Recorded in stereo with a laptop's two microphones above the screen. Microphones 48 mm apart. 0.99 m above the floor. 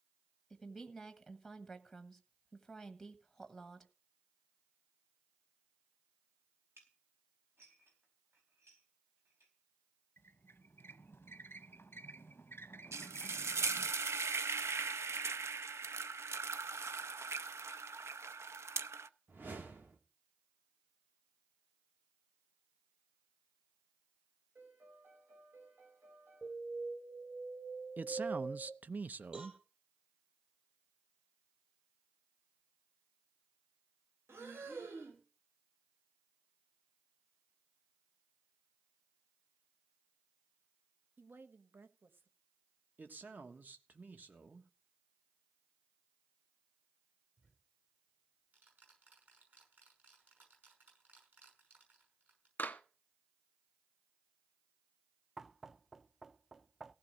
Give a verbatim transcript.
Dip in beaten egg and fine breadcrumbs and fry in deep, hot lard. It sounds to me so. He waited breathlessly. It sounds to me so.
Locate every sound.
0.5 s a woman speaking: centre (ahead or behind), 1.1 m
6.8 s dishes clattering: 65° right (ahead or behind), 4.5 m
10.2 s a squeak: 60° left (ahead or behind), 0.6 m
12.9 s frying: 80° right, 0.7 m
19.3 s a whoosh: 50° right (ahead or behind), 2.5 m
24.6 s a piano: 80° right, 5 m
26.4 s an alarm: 25° right (ahead or behind), 5.5 m
28.0 s a man speaking: 35° right (ahead or behind), 0.6 m
29.3 s a cowbell: 20° right (ahead or behind), 6.5 m
34.3 s breathing: 75° right (ahead or behind), 2.5 m
41.2 s a woman speaking: 50° right (ahead or behind), 1.3 m
43.0 s a man speaking: 45° right (ahead or behind), 1.4 m
47.4 s ticking: 45° right (ahead or behind), 6 m
52.6 s a clap: 45° left (ahead or behind), 1.5 m
55.4 s knocking: 5° right (ahead or behind), 0.5 m